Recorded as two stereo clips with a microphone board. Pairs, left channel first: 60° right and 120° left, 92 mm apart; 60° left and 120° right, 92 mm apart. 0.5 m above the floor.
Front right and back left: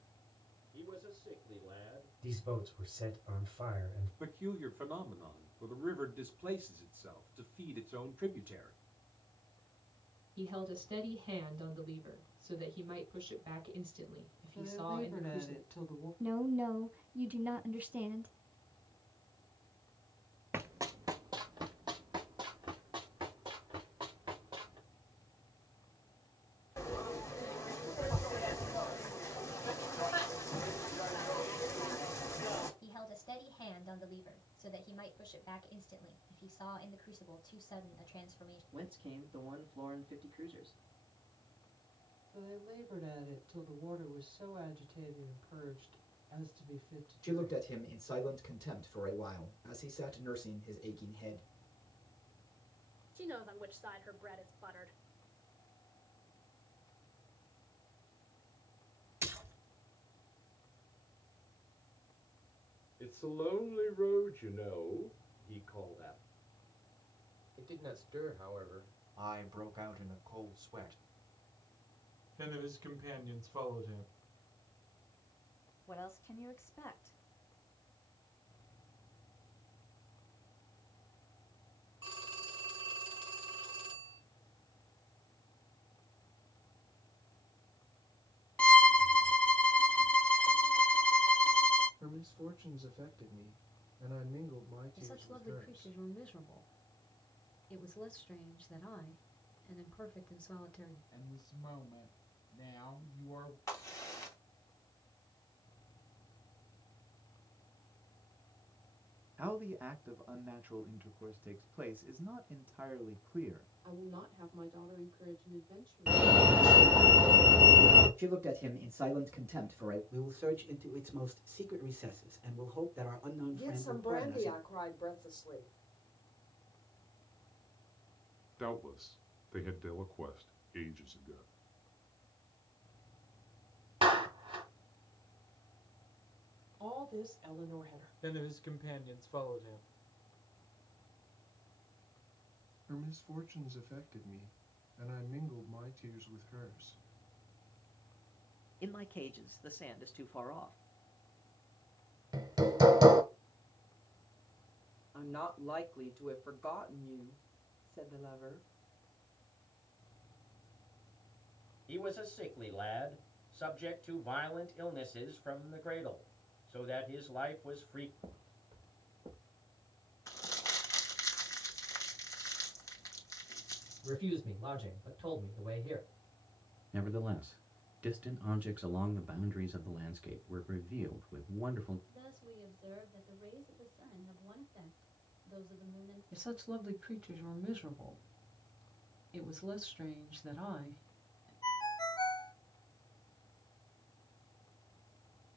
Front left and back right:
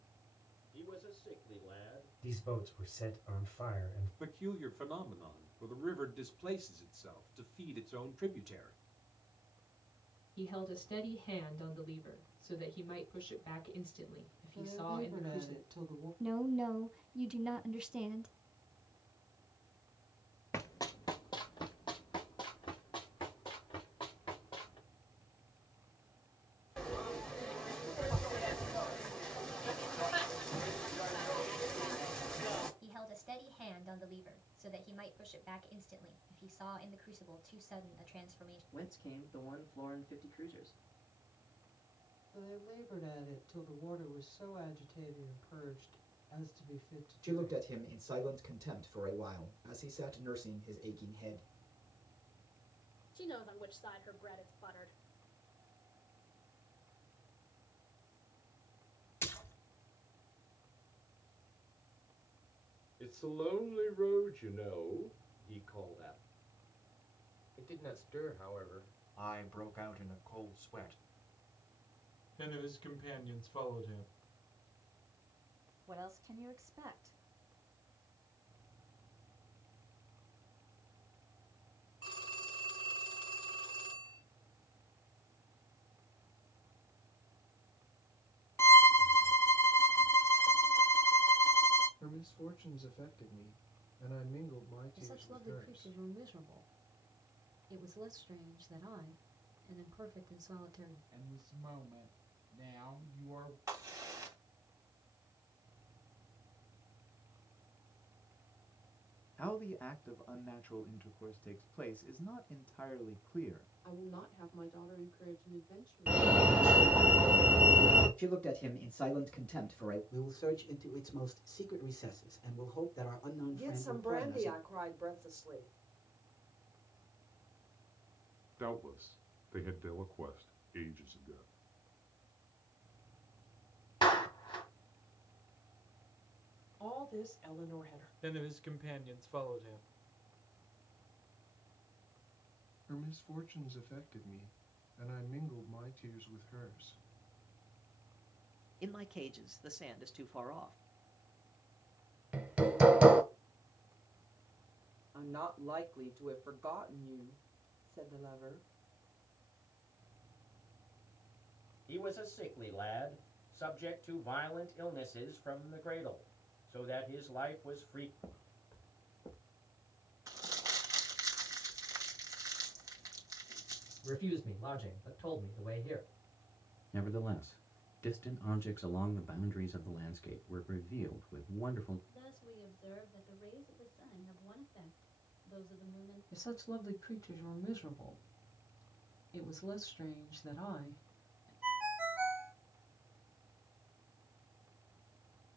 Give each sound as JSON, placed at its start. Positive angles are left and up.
{"t": 0.7, "sound": "a man speaking", "azimuth_deg": 80, "distance_m": 3.5}
{"t": 2.2, "sound": "a man speaking", "azimuth_deg": 110, "distance_m": 2.0}
{"t": 4.2, "sound": "a man speaking", "azimuth_deg": 150, "distance_m": 1.2}
{"t": 10.4, "sound": "a woman speaking", "azimuth_deg": 90, "distance_m": 3.0}
{"t": 14.6, "sound": "a woman speaking", "azimuth_deg": -125, "distance_m": 1.7}
{"t": 16.2, "sound": "a woman speaking", "azimuth_deg": 170, "distance_m": 0.8}
{"t": 20.5, "sound": "running footsteps", "azimuth_deg": 80, "distance_m": 0.5}
{"t": 26.8, "sound": "frying", "azimuth_deg": -20, "distance_m": 1.0}
{"t": 32.8, "sound": "a woman speaking", "azimuth_deg": -45, "distance_m": 1.3}
{"t": 38.7, "sound": "a man speaking", "azimuth_deg": 110, "distance_m": 3.5}
{"t": 42.3, "sound": "a woman speaking", "azimuth_deg": 100, "distance_m": 2.5}
{"t": 47.2, "sound": "a man speaking", "azimuth_deg": -85, "distance_m": 1.9}
{"t": 53.1, "sound": "a woman speaking", "azimuth_deg": 55, "distance_m": 1.1}
{"t": 59.2, "sound": "a splash", "azimuth_deg": 90, "distance_m": 0.7}
{"t": 63.0, "sound": "a man speaking", "azimuth_deg": -20, "distance_m": 1.1}
{"t": 67.6, "sound": "a man speaking", "azimuth_deg": 115, "distance_m": 1.6}
{"t": 69.2, "sound": "a man speaking", "azimuth_deg": 125, "distance_m": 1.7}
{"t": 72.4, "sound": "a man speaking", "azimuth_deg": 70, "distance_m": 2.0}
{"t": 75.9, "sound": "a woman speaking", "azimuth_deg": -100, "distance_m": 1.0}
{"t": 82.0, "sound": "a phone ringing", "azimuth_deg": 90, "distance_m": 3.0}
{"t": 88.6, "sound": "a violin", "azimuth_deg": 10, "distance_m": 0.5}
{"t": 92.0, "sound": "a man speaking", "azimuth_deg": 80, "distance_m": 1.6}
{"t": 95.0, "sound": "a woman speaking", "azimuth_deg": -130, "distance_m": 1.4}
{"t": 101.1, "sound": "a woman speaking", "azimuth_deg": -95, "distance_m": 1.9}
{"t": 103.7, "sound": "a crack", "azimuth_deg": -95, "distance_m": 1.2}
{"t": 109.4, "sound": "a man speaking", "azimuth_deg": 95, "distance_m": 0.7}
{"t": 113.8, "sound": "a woman speaking", "azimuth_deg": 95, "distance_m": 2.5}
{"t": 116.1, "sound": "a fire alarm", "azimuth_deg": -175, "distance_m": 1.6}
{"t": 118.2, "sound": "a man speaking", "azimuth_deg": 115, "distance_m": 1.1}
{"t": 120.1, "sound": "a man speaking", "azimuth_deg": 60, "distance_m": 1.3}
{"t": 123.5, "sound": "a woman speaking", "azimuth_deg": -65, "distance_m": 1.6}
{"t": 128.6, "sound": "a man speaking", "azimuth_deg": -155, "distance_m": 0.7}
{"t": 134.0, "sound": "a clap", "azimuth_deg": 100, "distance_m": 2.5}
{"t": 136.8, "sound": "a woman speaking", "azimuth_deg": 120, "distance_m": 1.8}
{"t": 138.2, "sound": "a man speaking", "azimuth_deg": -40, "distance_m": 1.1}
{"t": 142.9, "sound": "a man speaking", "azimuth_deg": 110, "distance_m": 1.2}
{"t": 148.8, "sound": "a man speaking", "azimuth_deg": -55, "distance_m": 0.7}
{"t": 152.3, "sound": "hammering", "azimuth_deg": 165, "distance_m": 0.8}
{"t": 155.1, "sound": "a woman speaking", "azimuth_deg": -135, "distance_m": 1.2}
{"t": 161.9, "sound": "a man speaking", "azimuth_deg": 15, "distance_m": 1.3}
{"t": 168.2, "sound": "footsteps", "azimuth_deg": 130, "distance_m": 1.4}
{"t": 170.3, "sound": "crumpling", "azimuth_deg": -95, "distance_m": 1.0}
{"t": 174.0, "sound": "a man speaking", "azimuth_deg": 115, "distance_m": 2.5}
{"t": 176.9, "sound": "a man speaking", "azimuth_deg": 65, "distance_m": 0.9}
{"t": 182.1, "sound": "a woman speaking", "azimuth_deg": 90, "distance_m": 2.5}
{"t": 186.3, "sound": "a woman speaking", "azimuth_deg": 50, "distance_m": 1.6}
{"t": 191.6, "sound": "a ringtone", "azimuth_deg": -45, "distance_m": 0.5}